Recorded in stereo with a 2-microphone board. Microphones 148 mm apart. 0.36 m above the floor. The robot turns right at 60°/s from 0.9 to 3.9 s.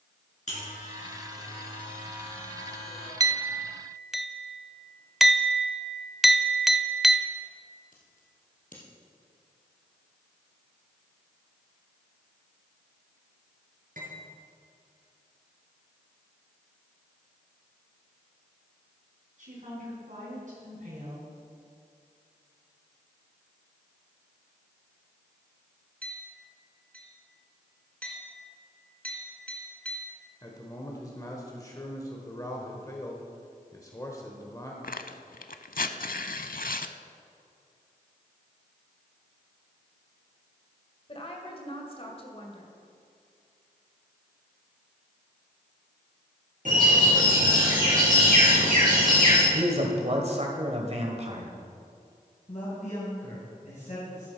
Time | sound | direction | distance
0.5 | a buzzer | 55° left | 3.5 m
3.2 | a clink | 25° right (ahead or behind) | 0.6 m
7.9 | scissors | 65° left (ahead or behind) | 3 m
14.0 | cutlery clinking | 65° right (ahead or behind) | 3.5 m
19.4 | a woman speaking | 55° right (ahead or behind) | 4 m
26.0 | a clink | 10° left (ahead or behind) | 2.5 m
30.4 | a man speaking | 25° left (ahead or behind) | 1.2 m
34.8 | tearing paper | 70° left (ahead or behind) | 0.5 m
41.1 | a woman speaking | 40° left (ahead or behind) | 1.9 m
46.6 | a bird | 60° right (ahead or behind) | 4 m
49.5 | a man speaking | 45° right (ahead or behind) | 1.8 m
52.5 | a man speaking | 55° left (ahead or behind) | 3 m